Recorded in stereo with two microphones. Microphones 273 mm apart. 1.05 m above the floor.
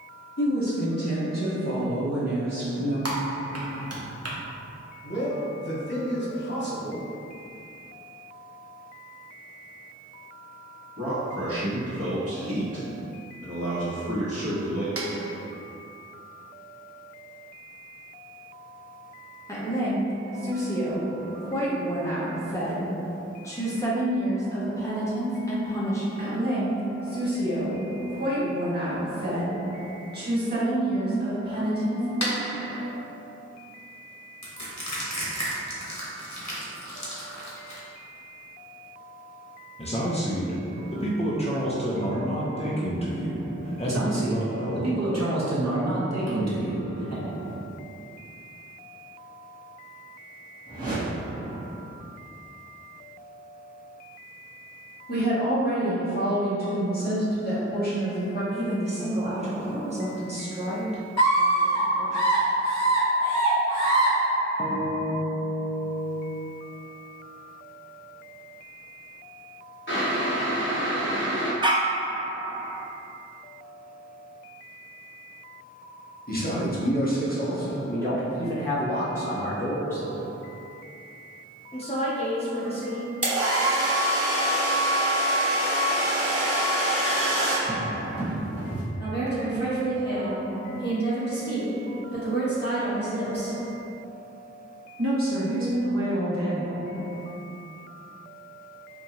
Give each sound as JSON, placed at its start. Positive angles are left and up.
{"t": 0.4, "sound": "a woman speaking", "side_deg": 45, "distance_m": 0.6}
{"t": 3.0, "sound": "typing on a keyboard", "side_deg": -60, "distance_m": 0.7}
{"t": 5.0, "sound": "a man speaking", "side_deg": 40, "distance_m": 0.9}
{"t": 11.0, "sound": "a man speaking", "side_deg": -60, "distance_m": 1.6}
{"t": 15.0, "sound": "a snare drum", "side_deg": -55, "distance_m": 0.6}
{"t": 19.5, "sound": "a woman speaking", "side_deg": 10, "distance_m": 0.9}
{"t": 26.2, "sound": "a woman speaking", "side_deg": -35, "distance_m": 1.4}
{"t": 32.2, "sound": "a snare drum", "side_deg": 70, "distance_m": 0.9}
{"t": 34.4, "sound": "crushing", "side_deg": 85, "distance_m": 1.0}
{"t": 39.8, "sound": "a man speaking", "side_deg": 20, "distance_m": 0.5}
{"t": 43.8, "sound": "a man speaking", "side_deg": -70, "distance_m": 1.0}
{"t": 50.6, "sound": "a whoosh", "side_deg": -30, "distance_m": 1.7}
{"t": 55.1, "sound": "a woman speaking", "side_deg": 35, "distance_m": 1.6}
{"t": 58.5, "sound": "a woman speaking", "side_deg": -25, "distance_m": 1.1}
{"t": 61.2, "sound": "a scream", "side_deg": 70, "distance_m": 0.9}
{"t": 64.6, "sound": "a guitar", "side_deg": 20, "distance_m": 0.6}
{"t": 69.9, "sound": "boiling", "side_deg": 45, "distance_m": 0.8}
{"t": 71.6, "sound": "a dog barking", "side_deg": -15, "distance_m": 0.5}
{"t": 76.3, "sound": "a man speaking", "side_deg": 35, "distance_m": 0.9}
{"t": 77.8, "sound": "a man speaking", "side_deg": 10, "distance_m": 1.5}
{"t": 81.7, "sound": "a woman speaking", "side_deg": 25, "distance_m": 0.6}
{"t": 83.2, "sound": "a hair dryer", "side_deg": -55, "distance_m": 1.2}
{"t": 87.7, "sound": "a cupboard door", "side_deg": -60, "distance_m": 1.3}
{"t": 89.0, "sound": "a woman speaking", "side_deg": 40, "distance_m": 1.6}
{"t": 95.0, "sound": "a woman speaking", "side_deg": -50, "distance_m": 1.2}